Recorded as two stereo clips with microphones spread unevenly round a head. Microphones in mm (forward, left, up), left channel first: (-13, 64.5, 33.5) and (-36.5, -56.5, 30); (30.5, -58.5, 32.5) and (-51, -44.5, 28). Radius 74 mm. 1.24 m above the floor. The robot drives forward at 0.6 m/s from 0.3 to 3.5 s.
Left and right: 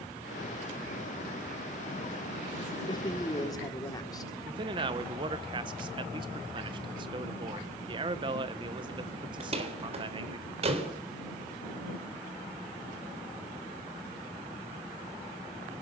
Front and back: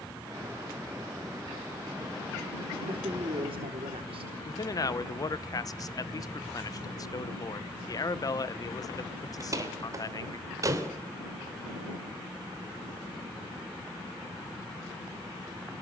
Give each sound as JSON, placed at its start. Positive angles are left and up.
{"t": 2.9, "sound": "a man speaking", "azimuth_deg": 135, "distance_m": 3.5}
{"t": 4.5, "sound": "a man speaking", "azimuth_deg": -50, "distance_m": 1.3}
{"t": 9.4, "sound": "a door slam", "azimuth_deg": -140, "distance_m": 3.5}